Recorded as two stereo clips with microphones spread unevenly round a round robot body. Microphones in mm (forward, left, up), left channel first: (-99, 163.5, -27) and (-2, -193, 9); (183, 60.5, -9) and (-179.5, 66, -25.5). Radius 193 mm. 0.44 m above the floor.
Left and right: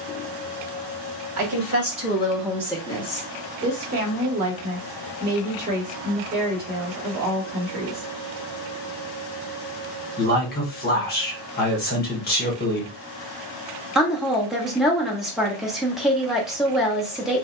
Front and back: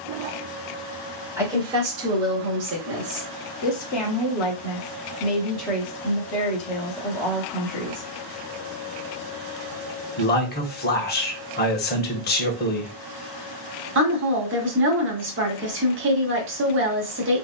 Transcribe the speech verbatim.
I confess to a little homesickness. This family likeness may be traced in the fairy tales of all countries. Like a flash, I assented cheerfully. On the whole, there was no one on the Spartacus whom Katie liked so well as sedate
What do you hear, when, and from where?
1.4 s a woman speaking: 100° right, 1.1 m; by 3.3 s 155° left, 0.9 m
3.6 s a woman speaking: 25° right, 1.2 m
10.2 s a man speaking: 55° left, 1.1 m
13.9 s a woman speaking: 170° right, 0.9 m